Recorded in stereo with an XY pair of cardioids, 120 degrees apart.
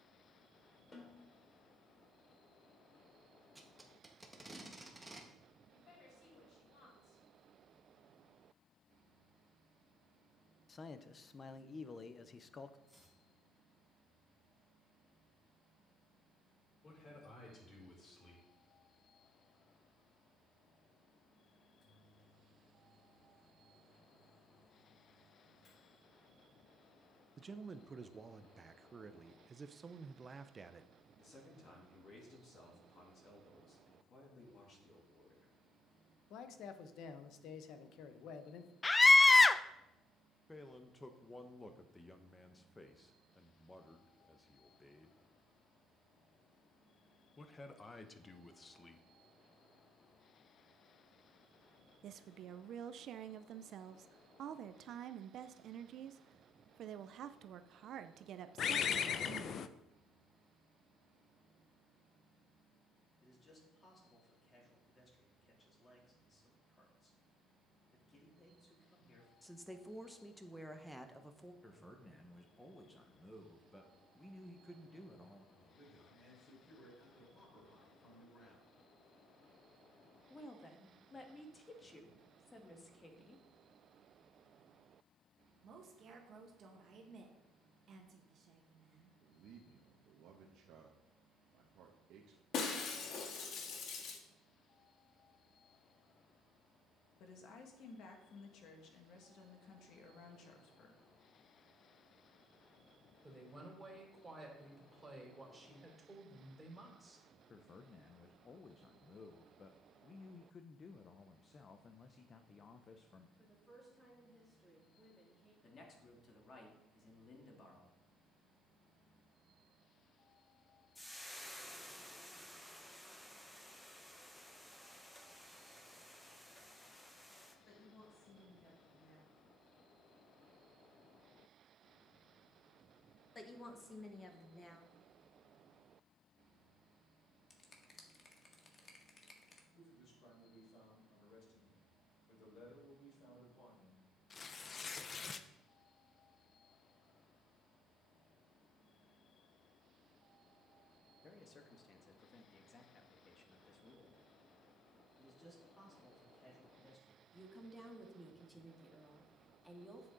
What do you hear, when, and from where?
0.9 s a snare drum: 35° left, 2.5 m
3.5 s tape being pulled: 5° right, 1.6 m
5.7 s a woman speaking: 60° left, 5.5 m
10.7 s a man speaking: 35° left, 0.7 m
12.9 s chopping: 5° left, 2.5 m
16.8 s a man speaking: 40° left, 5 m
21.6 s a microwave: 45° left, 5 m
27.4 s a man speaking: 25° right, 0.5 m
31.2 s a man speaking: 45° left, 3 m
36.3 s a man speaking: 65° left, 1.0 m
38.8 s a scream: 20° left, 0.5 m
40.5 s a man speaking: 15° left, 0.8 m
47.4 s a man speaking: 25° left, 0.9 m
52.0 s a woman speaking: 55° right, 0.5 m
58.6 s a bird: 55° left, 0.5 m
63.2 s a man speaking: 30° left, 3.5 m
69.4 s a woman speaking: 5° left, 0.9 m
71.6 s a man speaking: 10° left, 1.4 m
75.5 s a man speaking: 40° left, 5 m
80.3 s a woman speaking: 25° left, 1.8 m
85.6 s a woman speaking: 50° right, 1.7 m
89.2 s a man speaking: 70° right, 1.2 m
92.5 s breaking glass: 65° left, 1.6 m
97.2 s a woman speaking: 65° left, 2 m
103.2 s a woman speaking: 10° right, 3.5 m
107.5 s a man speaking: 35° left, 0.6 m
113.4 s a woman speaking: 5° left, 3 m
115.6 s a man speaking: 40° left, 2.5 m
121.0 s frying: 10° left, 1.2 m
127.7 s a woman speaking: 55° left, 5 m
133.3 s a woman speaking: 25° left, 1.6 m
137.5 s a finger snap: 35° left, 1.6 m
139.7 s a man speaking: 60° left, 5 m
144.3 s tearing paper: 35° left, 0.6 m
151.2 s a man speaking: 40° left, 1.5 m
155.2 s a man speaking: 20° left, 2 m
157.3 s a woman speaking: 5° left, 1.9 m